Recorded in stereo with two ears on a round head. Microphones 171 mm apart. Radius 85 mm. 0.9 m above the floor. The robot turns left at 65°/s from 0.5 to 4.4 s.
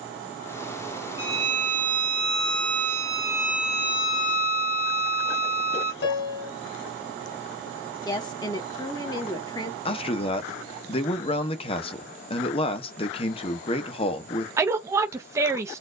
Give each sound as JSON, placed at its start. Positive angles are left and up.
{"t": 1.2, "sound": "a violin", "azimuth_deg": -15, "distance_m": 0.9}
{"t": 6.0, "sound": "a piano", "side_deg": 65, "distance_m": 1.3}
{"t": 8.1, "sound": "a woman speaking", "side_deg": 20, "distance_m": 1.0}
{"t": 9.8, "sound": "a man speaking", "side_deg": 30, "distance_m": 0.6}
{"t": 14.6, "sound": "a woman speaking", "side_deg": -15, "distance_m": 0.6}